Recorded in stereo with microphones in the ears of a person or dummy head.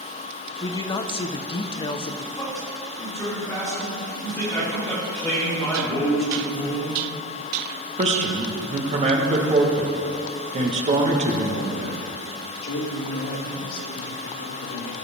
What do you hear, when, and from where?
0.6 s a man speaking: 25° left (ahead or behind), 0.7 m
2.4 s a man speaking: 15° left (ahead or behind), 3.5 m
8.0 s a man speaking: 35° right (ahead or behind), 1.6 m
12.6 s a man speaking: 80° left, 2.5 m